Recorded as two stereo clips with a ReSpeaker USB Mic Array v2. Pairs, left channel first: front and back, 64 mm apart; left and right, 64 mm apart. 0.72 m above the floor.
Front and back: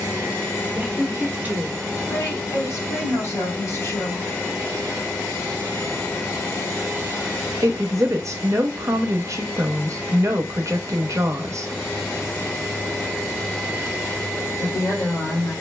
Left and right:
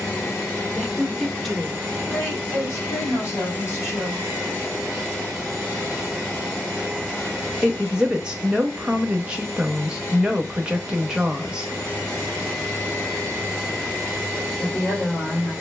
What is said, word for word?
What would you do? I, I would screen myself, Mister Sherlock. It exhibits no prominent cheekbones, no projecting jaws. But the other arm,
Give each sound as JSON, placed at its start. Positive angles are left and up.
{"t": 0.8, "sound": "a woman speaking", "azimuth_deg": 170, "distance_m": 0.7}
{"t": 2.1, "sound": "a woman speaking", "azimuth_deg": 35, "distance_m": 3.0}
{"t": 7.6, "sound": "a woman speaking", "azimuth_deg": -165, "distance_m": 0.7}
{"t": 14.6, "sound": "a woman speaking", "azimuth_deg": 45, "distance_m": 2.0}